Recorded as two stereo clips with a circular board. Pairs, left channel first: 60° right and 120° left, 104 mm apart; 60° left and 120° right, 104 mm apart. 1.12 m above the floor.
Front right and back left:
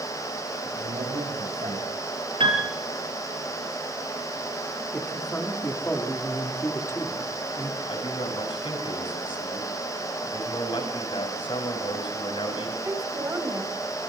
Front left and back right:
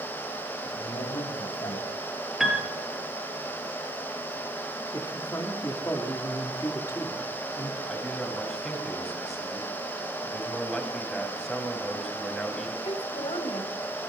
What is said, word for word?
It can find your phone using your computer too. I do know what's changing is there's more likely that some of those who are now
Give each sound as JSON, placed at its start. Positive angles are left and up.
{"t": 0.6, "sound": "a man speaking", "azimuth_deg": 105, "distance_m": 6.0}
{"t": 2.4, "sound": "a piano", "azimuth_deg": 155, "distance_m": 6.0}
{"t": 4.9, "sound": "a man speaking", "azimuth_deg": 5, "distance_m": 3.0}
{"t": 7.9, "sound": "a man speaking", "azimuth_deg": -25, "distance_m": 9.0}
{"t": 12.8, "sound": "a woman speaking", "azimuth_deg": 60, "distance_m": 5.5}